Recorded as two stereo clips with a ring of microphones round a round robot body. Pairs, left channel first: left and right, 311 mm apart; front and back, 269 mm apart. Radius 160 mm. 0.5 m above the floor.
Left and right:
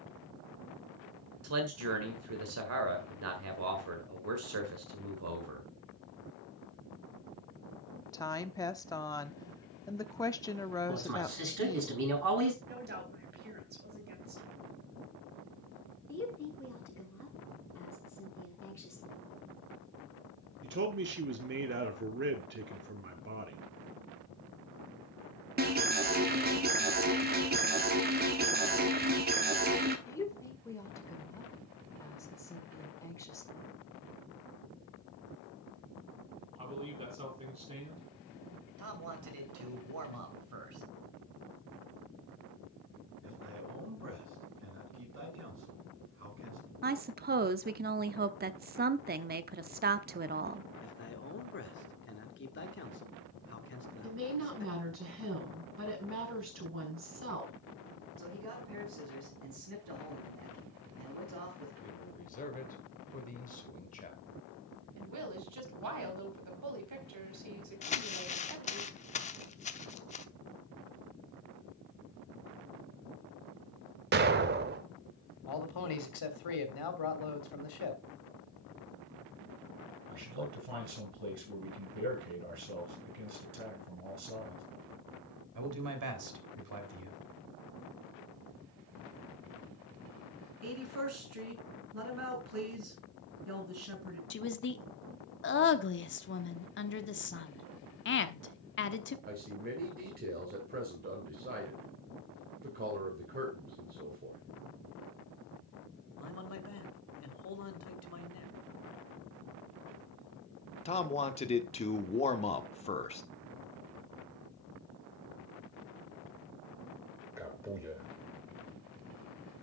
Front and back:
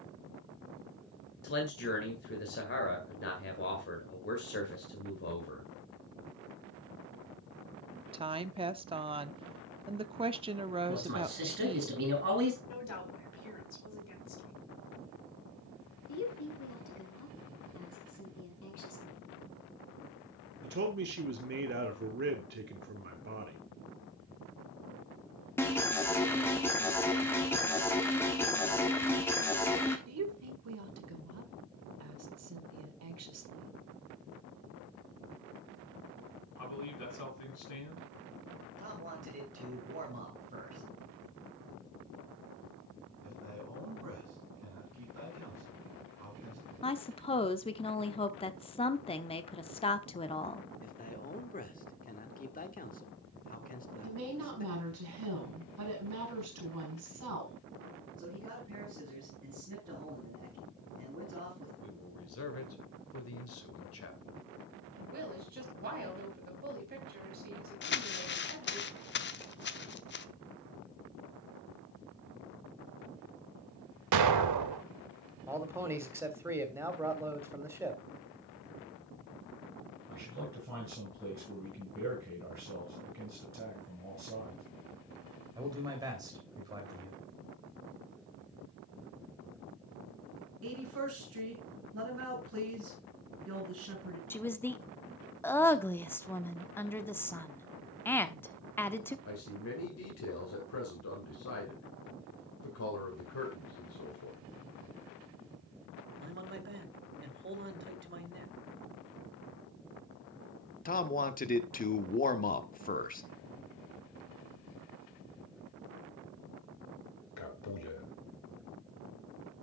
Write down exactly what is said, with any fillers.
Sledge journey through the Sahara could not have offered a worse surface to move over. Time passed on, and the question arose about... My sister used to mean always... No doubt my appearance was against me. Do you think we looked good enough? Asked Cynthia anxiously. He told me she was made out of a rib taken from my body. Do you think we ought to go now? Asked Cynthia anxiously. I believe that's how things stand. Tom wanted it to warm up first. If thy own breast cannot keep thy counsel, how canst... I suppose we can only hope that something may put a stop to it all. If thy own breast cannot keep thy counsel, how canst thou... It may not matter to him, but it matters to oneself. So he got a pair of scissors and snipped a hole in the neck, and went off with... We will reserve it for the ensuing chapter. And Will is just wild over the holy pictures he's accumulated every... All the ponies except three have now brought loads from the ship. I should like to find some place where we can barricade ourselves against attack from all sides. I will do my best, replied the youth. eighty-first Street, let him out, please, yelled the shepherd. She was the ugliest woman under the sun, and added to... I see many details at present undecided. The color of the curtains and so forth. Climb on my back and hold on tight to my neck. Tom wanted it to warm up first. Capulha.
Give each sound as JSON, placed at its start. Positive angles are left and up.
{"t": 1.4, "sound": "a man speaking", "azimuth_deg": -55, "distance_m": 1.8}
{"t": 8.1, "sound": "a woman speaking", "azimuth_deg": 150, "distance_m": 0.7}
{"t": 10.9, "sound": "a man speaking", "azimuth_deg": -120, "distance_m": 5.5}
{"t": 12.6, "sound": "a woman speaking", "azimuth_deg": -30, "distance_m": 4.0}
{"t": 16.1, "sound": "a woman speaking", "azimuth_deg": 10, "distance_m": 5.5}
{"t": 20.6, "sound": "a man speaking", "azimuth_deg": -135, "distance_m": 1.0}
{"t": 25.6, "sound": "an alarm", "azimuth_deg": -75, "distance_m": 1.6}
{"t": 30.1, "sound": "a woman speaking", "azimuth_deg": 170, "distance_m": 2.0}
{"t": 36.5, "sound": "a man speaking", "azimuth_deg": -10, "distance_m": 4.0}
{"t": 38.8, "sound": "a man speaking", "azimuth_deg": -115, "distance_m": 3.0}
{"t": 43.2, "sound": "a man speaking", "azimuth_deg": -140, "distance_m": 5.5}
{"t": 46.8, "sound": "a woman speaking", "azimuth_deg": -55, "distance_m": 0.7}
{"t": 50.8, "sound": "a man speaking", "azimuth_deg": 50, "distance_m": 1.7}
{"t": 54.0, "sound": "a woman speaking", "azimuth_deg": -140, "distance_m": 5.0}
{"t": 58.2, "sound": "a man speaking", "azimuth_deg": -105, "distance_m": 5.5}
{"t": 61.8, "sound": "a man speaking", "azimuth_deg": 25, "distance_m": 2.5}
{"t": 65.0, "sound": "a woman speaking", "azimuth_deg": -120, "distance_m": 3.5}
{"t": 67.8, "sound": "crumpling", "azimuth_deg": 30, "distance_m": 0.9}
{"t": 74.1, "sound": "an explosion", "azimuth_deg": -150, "distance_m": 0.7}
{"t": 75.5, "sound": "a man speaking", "azimuth_deg": 100, "distance_m": 2.5}
{"t": 80.1, "sound": "a man speaking", "azimuth_deg": -100, "distance_m": 6.0}
{"t": 85.5, "sound": "a man speaking", "azimuth_deg": -105, "distance_m": 3.0}
{"t": 90.6, "sound": "a woman speaking", "azimuth_deg": -130, "distance_m": 5.5}
{"t": 94.3, "sound": "a woman speaking", "azimuth_deg": 75, "distance_m": 1.0}
{"t": 99.2, "sound": "a man speaking", "azimuth_deg": -30, "distance_m": 2.5}
{"t": 106.2, "sound": "a man speaking", "azimuth_deg": 135, "distance_m": 2.0}
{"t": 110.8, "sound": "a man speaking", "azimuth_deg": 35, "distance_m": 1.1}
{"t": 117.4, "sound": "a man speaking", "azimuth_deg": -10, "distance_m": 1.5}